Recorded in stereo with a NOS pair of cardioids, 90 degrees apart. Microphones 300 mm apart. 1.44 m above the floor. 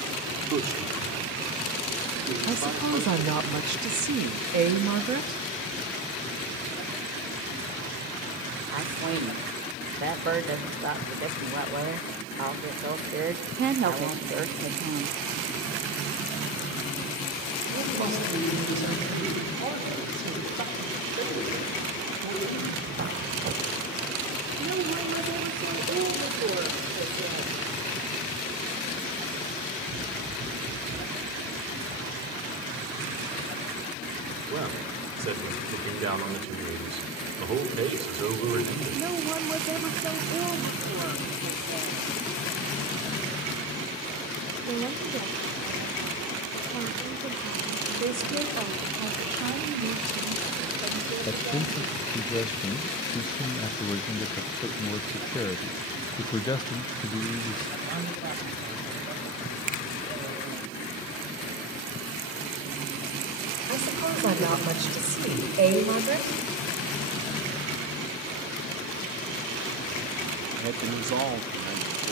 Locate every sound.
0.5 s a man speaking: 60° right, 3 m
2.5 s a woman speaking: 70° right, 1.1 m
8.7 s a man speaking: 40° right, 1.7 m
13.6 s a woman speaking: 35° right, 0.5 m
17.7 s a man speaking: 65° right, 8 m
22.8 s footsteps: 55° right, 6 m
24.6 s a woman speaking: 45° right, 6 m
29.9 s running footsteps: 55° right, 5.5 m
34.5 s a man speaking: 60° right, 4 m
38.9 s a woman speaking: 65° right, 3 m
44.6 s a woman speaking: 70° right, 1.5 m
48.0 s a woman speaking: 55° right, 2.5 m
51.2 s a man speaking: 15° left, 0.7 m
57.8 s a man speaking: 55° right, 6.5 m
59.7 s a finger snap: 25° right, 0.5 m
63.7 s a woman speaking: 60° right, 6 m
70.6 s a man speaking: 60° right, 0.9 m